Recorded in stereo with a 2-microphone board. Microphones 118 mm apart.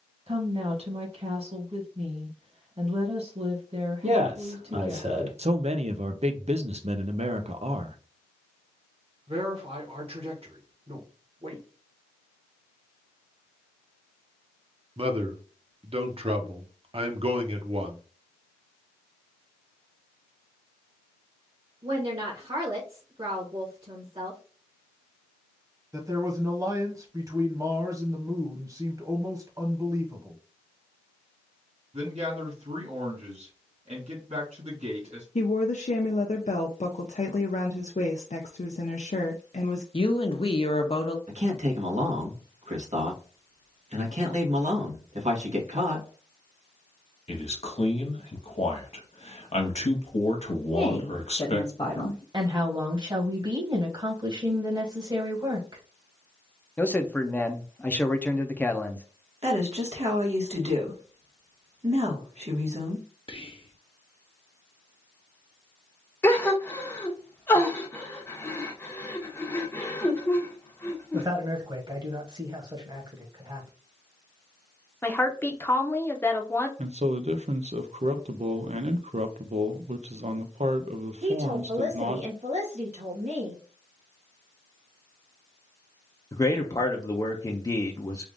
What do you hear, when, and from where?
0.3 s a woman speaking: 60° right (ahead or behind), 1.5 m
4.0 s a man speaking: 75° right (ahead or behind), 1.1 m
5.4 s a man speaking: 65° right (ahead or behind), 0.6 m
9.3 s a man speaking: 55° right (ahead or behind), 1.5 m
15.0 s a man speaking: 55° right (ahead or behind), 0.9 m
21.8 s a woman speaking: 55° right (ahead or behind), 1.5 m
25.9 s a man speaking: 30° right (ahead or behind), 1.1 m
31.9 s a man speaking: 75° right (ahead or behind), 2 m
35.4 s a woman speaking: 90° left, 0.5 m
39.9 s a woman speaking: 50° left (ahead or behind), 0.8 m
41.3 s a man speaking: 80° right, 1.4 m
47.3 s a man speaking: 65° left (ahead or behind), 1.1 m
50.7 s a woman speaking: 45° left (ahead or behind), 1.1 m
52.3 s a woman speaking: 40° right (ahead or behind), 1.4 m
56.8 s a man speaking: 15° left (ahead or behind), 0.6 m
59.4 s a woman speaking: 65° right (ahead or behind), 1.4 m
63.3 s whispering: 45° left (ahead or behind), 0.9 m
66.2 s a gasp: 20° left (ahead or behind), 1.0 m
71.1 s a man speaking: 40° right (ahead or behind), 1.4 m
75.0 s a woman speaking: 20° left (ahead or behind), 0.7 m
76.8 s a man speaking: 70° right (ahead or behind), 0.5 m
81.2 s a woman speaking: 75° right (ahead or behind), 1.3 m
86.3 s a man speaking: 30° left (ahead or behind), 0.5 m